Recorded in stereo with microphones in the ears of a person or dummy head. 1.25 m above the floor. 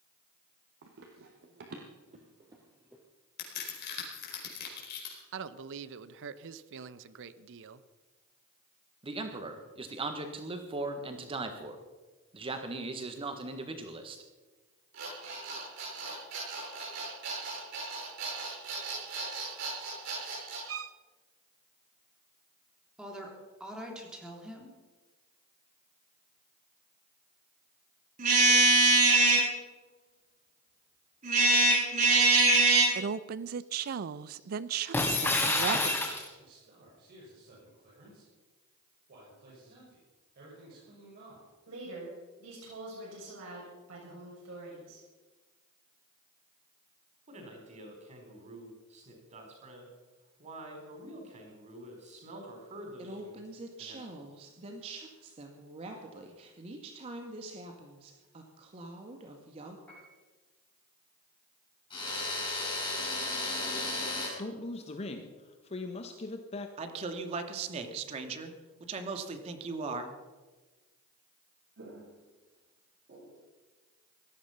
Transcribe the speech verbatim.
I don't believe it would hurt his feelings a great deal. The Emperor is the object to live for and to die for. The Japanese is not an individualist. Father, ought I to tell him? It opens its shelves, then shuts them rapidly. Stars, here's a sudden clearance. Why, the place is empty. Everything's clean and gone. Later, these tolls were disallowed by the home authorities. What an idea of a kangaroo, sniffed Dot's friend. Why, a real kangaroo would have smelt or heard those. It opens its shelves, then shuts them rapidly, and each time this happens, a cloud of young... Don't lose the ring, for you must give it back. I'd kill you like a snake, stranger, which I mostly think you are.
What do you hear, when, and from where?
0.8 s running footsteps: 60° right (ahead or behind), 2.5 m; by 3.0 s 5° right (ahead or behind), 2.0 m
3.4 s a crack: 65° left (ahead or behind), 4.5 m
5.3 s a man speaking: 70° right (ahead or behind), 1.1 m
9.0 s a man speaking: 30° right (ahead or behind), 1.6 m
14.9 s an alarm clock: 70° right (ahead or behind), 9 m
20.7 s a violin: 70° right (ahead or behind), 0.6 m
23.0 s a woman speaking: centre (ahead or behind), 3.5 m
28.2 s a car horn: 45° right (ahead or behind), 7.5 m
33.0 s a woman speaking: 55° right (ahead or behind), 0.6 m
34.9 s breaking glass: 10° left (ahead or behind), 2.0 m
36.4 s a man speaking: 55° right (ahead or behind), 6.5 m
41.7 s a woman speaking: 75° right (ahead or behind), 7 m
47.3 s a man speaking: 40° right (ahead or behind), 4.5 m
53.0 s a woman speaking: 35° right (ahead or behind), 1.9 m
59.9 s a piano: 10° left (ahead or behind), 9.5 m
61.9 s a drill: 30° left (ahead or behind), 9 m
64.4 s a woman speaking: 40° left (ahead or behind), 1.5 m
66.8 s a man speaking: 35° right (ahead or behind), 2.5 m
71.8 s footsteps: 65° right (ahead or behind), 5.5 m; by 73.4 s 45° right (ahead or behind), 7 m